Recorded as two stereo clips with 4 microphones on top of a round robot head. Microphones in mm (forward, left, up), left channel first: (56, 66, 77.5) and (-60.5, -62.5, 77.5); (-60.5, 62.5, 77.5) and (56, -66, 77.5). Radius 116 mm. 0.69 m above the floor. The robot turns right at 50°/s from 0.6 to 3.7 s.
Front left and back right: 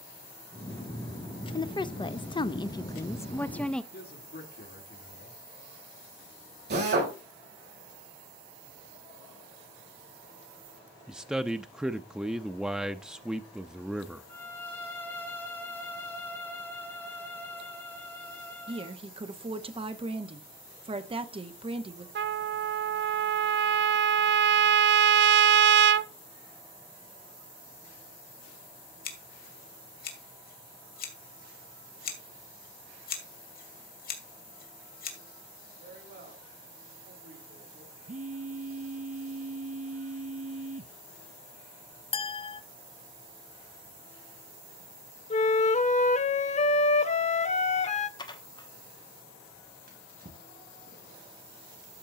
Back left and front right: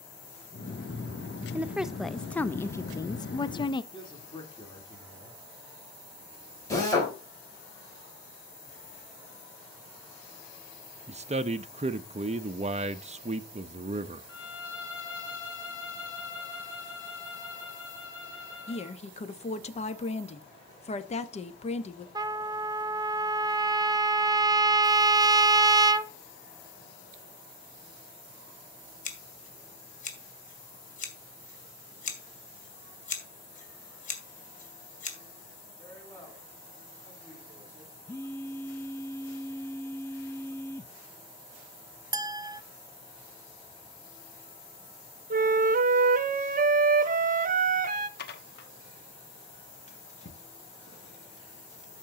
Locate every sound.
1.5 s a woman speaking: 20° left, 0.6 m; by 3.8 s 130° left, 0.6 m
3.9 s a man speaking: 70° left, 2.5 m
6.7 s a drill: 155° right, 5.5 m
11.1 s a man speaking: 50° right, 0.6 m
14.3 s a violin: 125° left, 2.0 m
18.7 s a woman speaking: 175° left, 1.2 m
22.1 s a trumpet: 115° right, 0.5 m
29.1 s scissors: 85° left, 2.5 m
35.8 s a woman speaking: 150° right, 6 m
38.1 s a phone buzzing: 155° right, 0.7 m
42.1 s a clink: 10° left, 0.5 m
45.3 s a flute: 5° right, 0.7 m
48.2 s dishes clattering: 115° left, 1.2 m
49.9 s a drawer: 175° right, 3.5 m